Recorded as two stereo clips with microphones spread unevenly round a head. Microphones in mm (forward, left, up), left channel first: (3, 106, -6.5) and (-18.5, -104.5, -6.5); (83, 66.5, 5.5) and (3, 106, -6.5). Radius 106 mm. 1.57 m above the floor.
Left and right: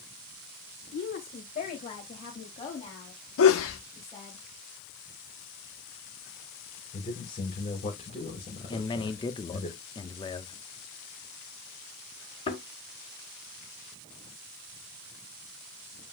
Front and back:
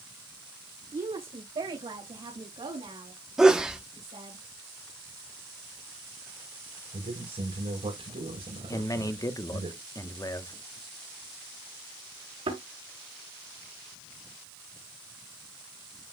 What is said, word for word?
You must be very glad to have me go now, he said. He didn't seem to know what to do as a matter. And many did look and live.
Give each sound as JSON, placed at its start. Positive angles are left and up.
{"t": 0.9, "sound": "a woman speaking", "azimuth_deg": 120, "distance_m": 1.5}
{"t": 3.4, "sound": "a sneeze", "azimuth_deg": 65, "distance_m": 1.0}
{"t": 6.9, "sound": "a man speaking", "azimuth_deg": 145, "distance_m": 6.0}
{"t": 8.7, "sound": "a man speaking", "azimuth_deg": 15, "distance_m": 1.1}
{"t": 12.5, "sound": "a thud", "azimuth_deg": 150, "distance_m": 5.5}